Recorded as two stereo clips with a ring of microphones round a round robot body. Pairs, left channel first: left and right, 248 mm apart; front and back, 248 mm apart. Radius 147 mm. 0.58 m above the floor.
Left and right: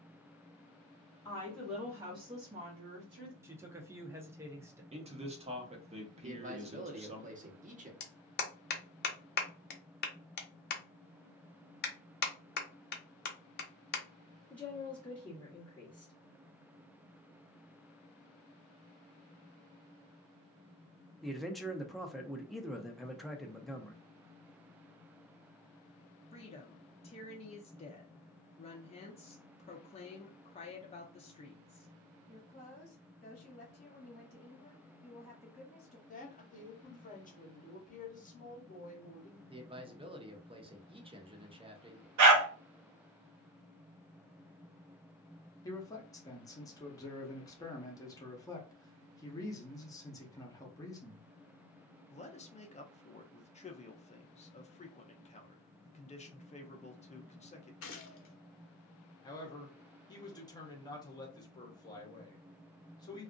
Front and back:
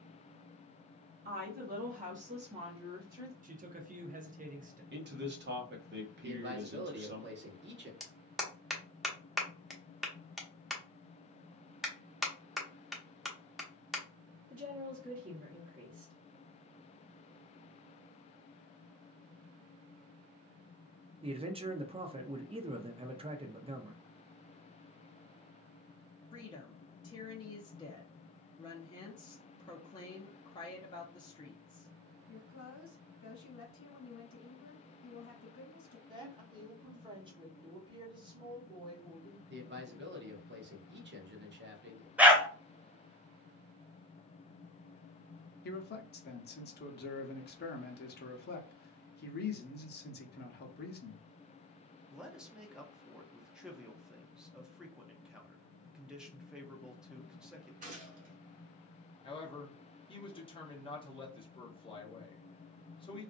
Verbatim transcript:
I, the little houseless wanderer, through... She took a few hesitating steps. Into this topic they peered as into some... of placing each of... The General's good humor increased. The adventure and the profit, would either of them have attracted Montgomery? Freedom. Tyranny is dead. Run hence, proclaim, cry it about the streets. Your clothes, those you left here when you went to England, you will have the goodness to... That unnameable Frenchman who appeared as a small boy holding... The advisability of placing each engine and shaft in... He reflects then, since to observe and experiment is to reflect. He reasons, since he cannot help reasoning. Let us make up for it with trivial things of frequent encounter, condition favorable to consecutive. However, he was determined not to let this bird fly away. So he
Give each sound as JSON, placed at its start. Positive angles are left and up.
{"t": 1.2, "sound": "a woman speaking", "azimuth_deg": 160, "distance_m": 1.3}
{"t": 3.4, "sound": "a man speaking", "azimuth_deg": -160, "distance_m": 0.7}
{"t": 4.9, "sound": "a man speaking", "azimuth_deg": -150, "distance_m": 1.0}
{"t": 6.2, "sound": "a man speaking", "azimuth_deg": -145, "distance_m": 1.1}
{"t": 8.0, "sound": "a clap", "azimuth_deg": 90, "distance_m": 0.7}
{"t": 14.5, "sound": "a woman speaking", "azimuth_deg": 170, "distance_m": 1.3}
{"t": 21.2, "sound": "a man speaking", "azimuth_deg": 180, "distance_m": 0.6}
{"t": 26.3, "sound": "a woman speaking", "azimuth_deg": 55, "distance_m": 0.6}
{"t": 32.3, "sound": "a woman speaking", "azimuth_deg": 15, "distance_m": 1.6}
{"t": 36.1, "sound": "a woman speaking", "azimuth_deg": 120, "distance_m": 1.2}
{"t": 39.5, "sound": "a man speaking", "azimuth_deg": -155, "distance_m": 0.9}
{"t": 42.2, "sound": "a dog barking", "azimuth_deg": -95, "distance_m": 0.8}
{"t": 45.6, "sound": "a man speaking", "azimuth_deg": 20, "distance_m": 0.8}
{"t": 52.1, "sound": "a man speaking", "azimuth_deg": 95, "distance_m": 0.7}
{"t": 57.8, "sound": "a gunshot", "azimuth_deg": 120, "distance_m": 0.9}
{"t": 59.2, "sound": "a man speaking", "azimuth_deg": 40, "distance_m": 1.0}